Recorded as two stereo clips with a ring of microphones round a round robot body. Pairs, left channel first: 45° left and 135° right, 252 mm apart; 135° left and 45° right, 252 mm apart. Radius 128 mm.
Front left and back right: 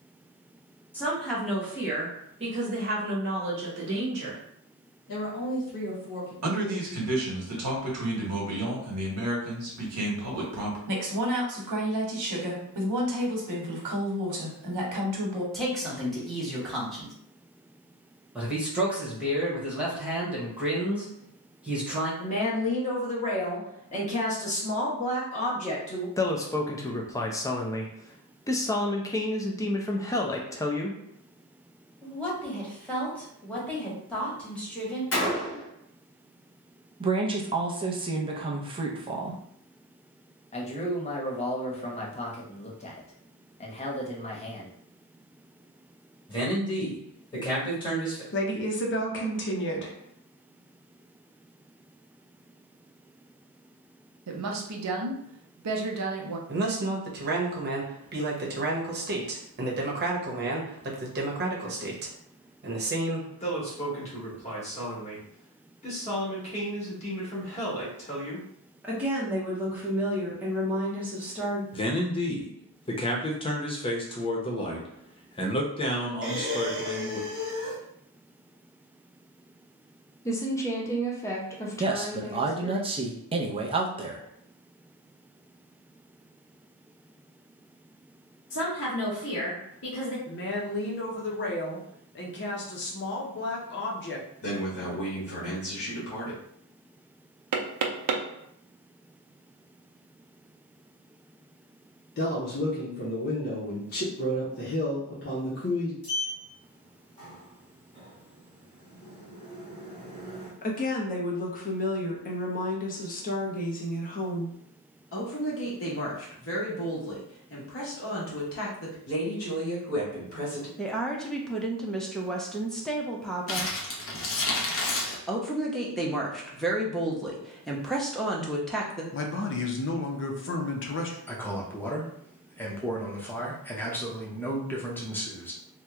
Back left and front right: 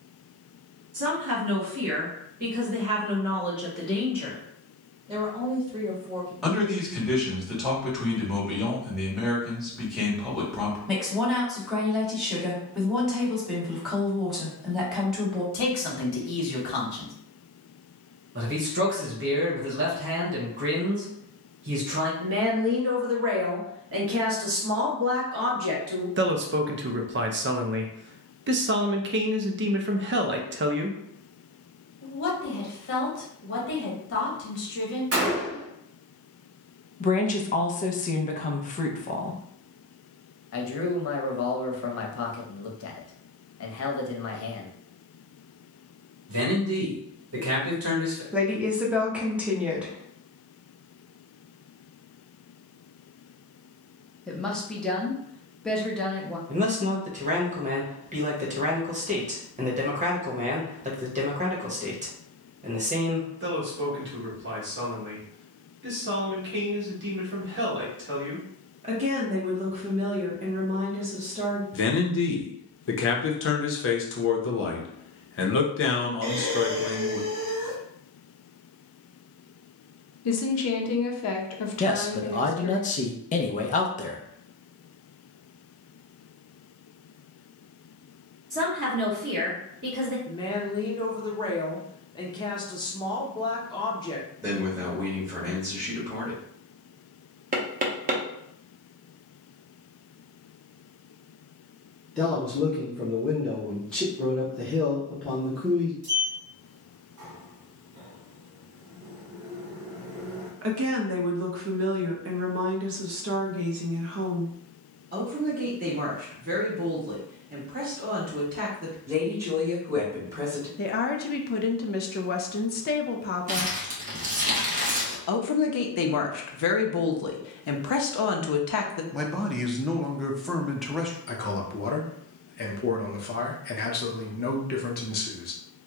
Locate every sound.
0.9 s a woman speaking: 40° right, 1.5 m; by 4.4 s 150° right, 1.4 m
5.1 s a woman speaking: 20° left, 1.6 m
6.4 s a man speaking: 135° right, 1.2 m
10.9 s a woman speaking: 135° right, 1.2 m
15.5 s a man speaking: 135° left, 1.2 m
18.4 s a man speaking: 50° right, 1.2 m
22.2 s a woman speaking: 15° right, 1.1 m
26.2 s a man speaking: 30° right, 0.5 m
32.0 s a woman speaking: 130° left, 1.2 m
35.1 s a gunshot: straight ahead, 1.5 m
37.0 s a woman speaking: 170° left, 0.6 m
40.5 s a man speaking: 110° left, 0.9 m
46.3 s a man speaking: 25° right, 1.6 m
48.3 s a woman speaking: 40° left, 0.8 m
54.3 s a woman speaking: 140° right, 0.8 m
56.5 s a man speaking: 100° right, 1.0 m
63.4 s a man speaking: 15° right, 1.5 m
68.8 s a woman speaking: 60° right, 0.9 m
71.7 s a man speaking: 110° left, 0.8 m
76.2 s breathing: 50° right, 1.2 m
80.2 s a woman speaking: 120° left, 0.7 m
81.8 s a man speaking: 170° left, 0.6 m
88.5 s a woman speaking: 10° left, 1.3 m
90.3 s a woman speaking: 65° left, 0.7 m
94.4 s a man speaking: 30° left, 1.3 m
97.5 s knocking: 105° right, 0.6 m
102.2 s a man speaking: 50° left, 0.9 m
106.0 s a sliding door: 20° right, 1.7 m
110.6 s a woman speaking: 10° right, 0.7 m
115.1 s a woman speaking: 10° left, 1.3 m
119.1 s a woman speaking: 30° left, 1.7 m
120.8 s a woman speaking: 130° left, 0.5 m
123.5 s crumpling: 10° left, 0.9 m
125.3 s a woman speaking: 135° left, 0.7 m
129.1 s a man speaking: 45° left, 0.6 m
131.3 s a man speaking: 120° left, 0.7 m